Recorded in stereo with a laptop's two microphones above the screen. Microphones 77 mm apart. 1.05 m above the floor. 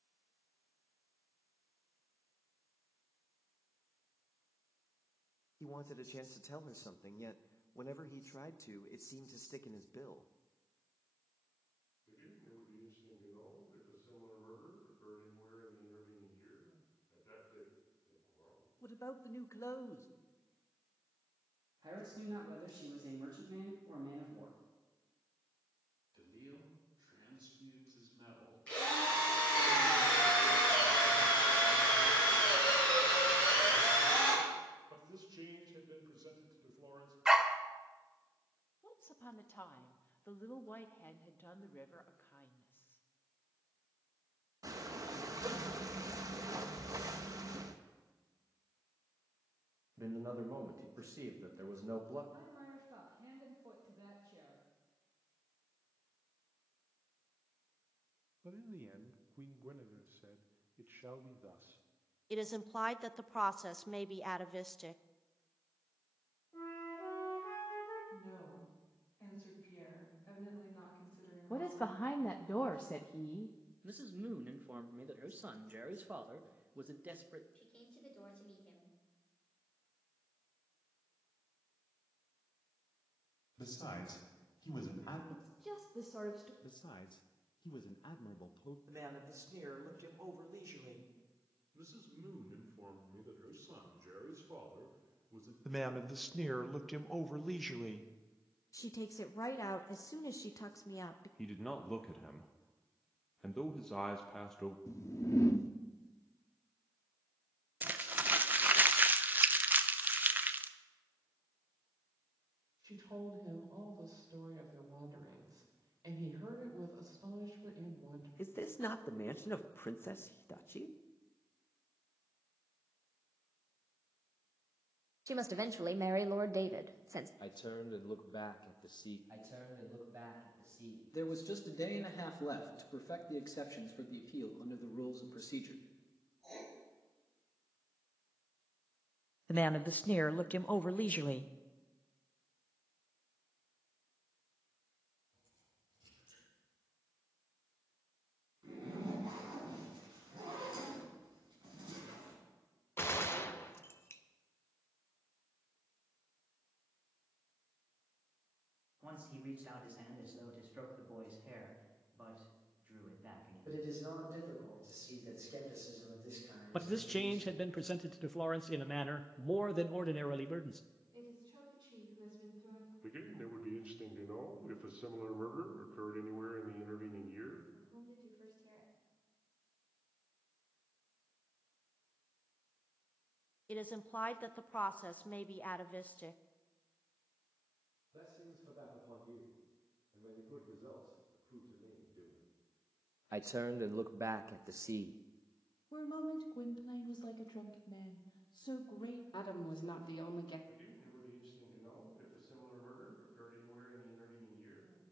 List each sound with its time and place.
5.6 s a man speaking: 40° left (ahead or behind), 0.6 m
12.1 s a man speaking: 35° left (ahead or behind), 9 m
18.8 s a man speaking: 40° left (ahead or behind), 1.3 m
21.8 s a man speaking: 70° right (ahead or behind), 2.5 m
26.1 s a man speaking: 80° right, 8 m
28.7 s a drill: 20° left (ahead or behind), 7.5 m
34.9 s a man speaking: 60° right (ahead or behind), 3 m
37.2 s a dog barking: 10° right (ahead or behind), 1.2 m
38.8 s a woman speaking: 25° left (ahead or behind), 1.3 m
44.6 s breathing: 45° right (ahead or behind), 0.8 m
50.0 s a man speaking: 40° right (ahead or behind), 1.3 m
52.3 s a man speaking: 50° right (ahead or behind), 1.8 m
58.4 s a man speaking: 25° right (ahead or behind), 0.8 m
62.3 s a woman speaking: 5° left (ahead or behind), 0.5 m
66.5 s a flute: 35° left (ahead or behind), 3.5 m
68.1 s a woman speaking: 25° left (ahead or behind), 5 m
71.5 s a woman speaking: 20° left (ahead or behind), 0.9 m
73.8 s a man speaking: 20° right (ahead or behind), 0.8 m
77.5 s a woman speaking: 15° left (ahead or behind), 3 m
83.6 s a man speaking: 60° left (ahead or behind), 2 m
85.3 s a woman speaking: 5° right (ahead or behind), 0.8 m
86.6 s a man speaking: 75° left (ahead or behind), 0.6 m
88.9 s a man speaking: 40° right (ahead or behind), 3 m
91.7 s a man speaking: 40° right (ahead or behind), 3.5 m
95.7 s a man speaking: centre (ahead or behind), 0.6 m
98.7 s a woman speaking: 45° left (ahead or behind), 0.6 m
101.4 s a man speaking: 5° left (ahead or behind), 0.9 m
104.9 s a whoosh: 40° left (ahead or behind), 0.7 m
107.8 s crumpling: 25° right (ahead or behind), 0.6 m
112.8 s a woman speaking: 55° right (ahead or behind), 3.5 m
118.4 s a man speaking: 30° left (ahead or behind), 0.6 m
125.3 s a woman speaking: 40° right (ahead or behind), 0.5 m
127.4 s a man speaking: 70° left (ahead or behind), 0.9 m
129.3 s a man speaking: 40° right (ahead or behind), 5.5 m
131.1 s a man speaking: 45° left (ahead or behind), 1.8 m
136.4 s writing: 5° left (ahead or behind), 2.5 m
139.5 s a man speaking: 20° left (ahead or behind), 0.5 m
145.3 s a crack: 80° right, 7 m
148.6 s a zipper: 80° right, 5.5 m
153.0 s a gunshot: 30° left (ahead or behind), 0.7 m
159.0 s a man speaking: 20° right (ahead or behind), 2.5 m
163.7 s a man speaking: 40° right (ahead or behind), 5 m
166.7 s a man speaking: 5° left (ahead or behind), 0.6 m
171.1 s a woman speaking: 80° right, 8 m
173.0 s a man speaking: 15° right (ahead or behind), 2.5 m
177.7 s a woman speaking: 70° right (ahead or behind), 5 m
183.7 s a woman speaking: 20° left (ahead or behind), 0.5 m
188.1 s a man speaking: 85° right, 6.5 m
193.3 s a man speaking: 40° right (ahead or behind), 0.6 m
195.9 s a woman speaking: 70° left (ahead or behind), 1.8 m
199.3 s a woman speaking: 80° left, 1.7 m
200.7 s a man speaking: 5° left (ahead or behind), 8 m